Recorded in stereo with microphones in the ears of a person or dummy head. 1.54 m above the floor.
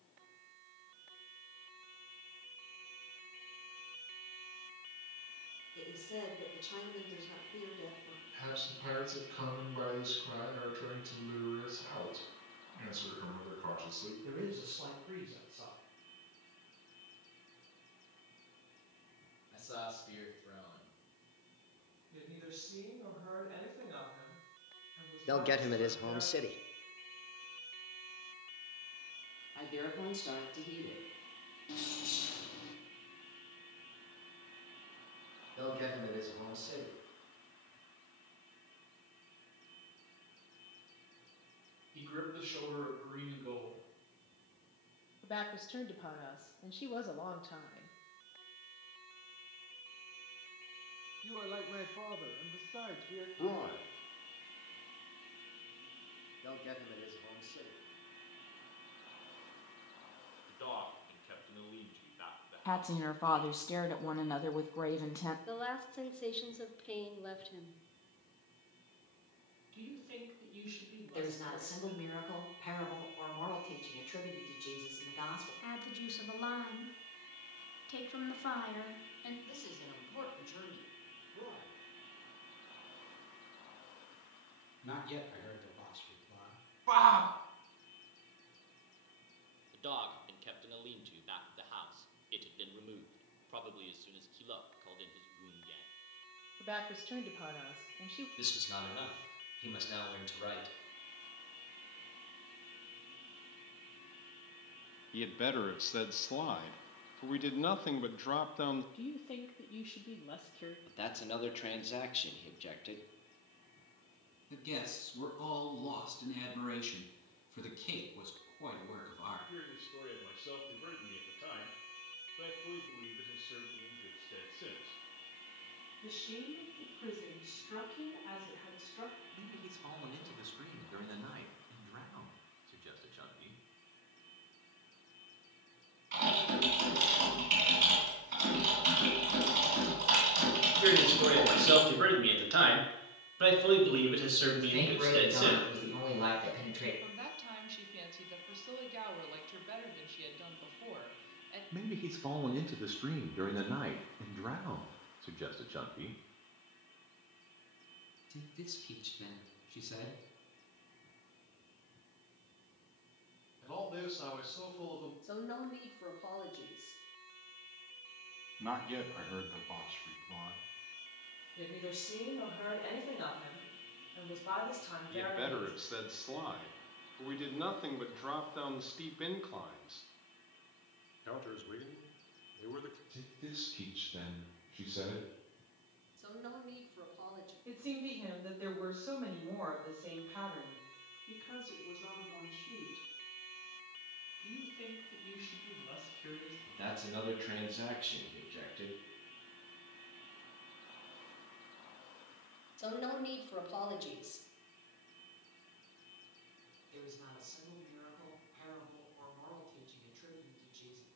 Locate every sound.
5.8 s a woman speaking: 70° left (ahead or behind), 1.7 m
8.3 s a man speaking: 75° right (ahead or behind), 4.5 m
14.2 s a man speaking: 70° right (ahead or behind), 2 m
19.5 s a man speaking: 85° left, 3 m
22.1 s a woman speaking: 65° right (ahead or behind), 4 m
25.3 s a man speaking: 55° left (ahead or behind), 0.6 m
29.6 s a woman speaking: 45° left (ahead or behind), 1.3 m
31.7 s keys jangling: 50° left (ahead or behind), 1.0 m
35.6 s a man speaking: 75° right (ahead or behind), 4 m
41.9 s a man speaking: 45° right (ahead or behind), 3 m
45.2 s a woman speaking: 30° left (ahead or behind), 0.7 m
51.2 s a man speaking: 15° right (ahead or behind), 0.9 m
53.4 s a man speaking: 30° left (ahead or behind), 0.9 m
56.4 s a man speaking: 70° left (ahead or behind), 0.9 m
60.5 s a man speaking: 80° left, 1.4 m
62.6 s a woman speaking: 20° left (ahead or behind), 0.5 m
65.5 s a woman speaking: 5° left (ahead or behind), 0.9 m
69.7 s a woman speaking: 85° right, 3.5 m
71.1 s a woman speaking: 40° left (ahead or behind), 1.7 m
75.6 s a woman speaking: 80° left, 1.3 m
79.5 s a woman speaking: 85° left, 1.7 m
81.3 s a man speaking: 85° right, 1.6 m
84.8 s a man speaking: 65° left (ahead or behind), 3 m
86.9 s a shout: 60° right (ahead or behind), 0.8 m
89.7 s a man speaking: 40° right (ahead or behind), 0.9 m
96.6 s a woman speaking: 10° right (ahead or behind), 0.5 m
98.4 s a man speaking: 60° left (ahead or behind), 2.5 m
105.1 s a man speaking: 40° left (ahead or behind), 0.5 m
108.9 s a woman speaking: 35° left (ahead or behind), 0.7 m
110.9 s a man speaking: 35° left (ahead or behind), 0.9 m
114.5 s a man speaking: 45° left (ahead or behind), 2.5 m
119.5 s a man speaking: 50° left (ahead or behind), 1.1 m
126.0 s a woman speaking: 50° left (ahead or behind), 3.5 m
129.3 s a man speaking: 85° right, 1.3 m
136.1 s typing on a keyboard: 50° right (ahead or behind), 3 m
140.8 s a man speaking: 80° right, 2.5 m
144.6 s a man speaking: 75° right (ahead or behind), 4.5 m
147.0 s a woman speaking: 50° right (ahead or behind), 1.1 m
151.7 s a man speaking: 15° right (ahead or behind), 0.7 m
158.3 s a man speaking: 55° left (ahead or behind), 3.5 m
163.6 s a man speaking: 10° left (ahead or behind), 3 m
165.2 s a woman speaking: 65° left (ahead or behind), 1.3 m
168.6 s a man speaking: 5° right (ahead or behind), 0.7 m
171.6 s a woman speaking: 90° left, 2.5 m
175.1 s a man speaking: centre (ahead or behind), 1.1 m
181.2 s a man speaking: 85° left, 1.0 m
183.1 s a man speaking: 35° right (ahead or behind), 1.5 m
186.2 s a woman speaking: 70° right (ahead or behind), 1.7 m
187.7 s a woman speaking: 10° right (ahead or behind), 2.5 m
191.3 s a woman speaking: 55° left (ahead or behind), 3.5 m
194.4 s a woman speaking: 50° left (ahead or behind), 4 m
196.7 s a man speaking: 45° right (ahead or behind), 2.5 m
202.8 s a woman speaking: 40° left (ahead or behind), 1.7 m
206.9 s a woman speaking: 85° right, 4.5 m